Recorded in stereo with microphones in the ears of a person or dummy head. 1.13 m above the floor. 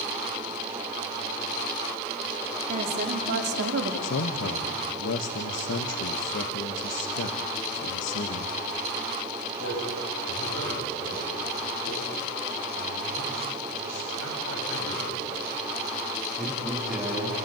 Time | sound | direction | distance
2.7 | a woman speaking | 45° right (ahead or behind) | 3 m
4.0 | a man speaking | 60° left (ahead or behind) | 1.2 m
9.6 | a man speaking | 70° left (ahead or behind) | 9 m
16.4 | a man speaking | centre (ahead or behind) | 8 m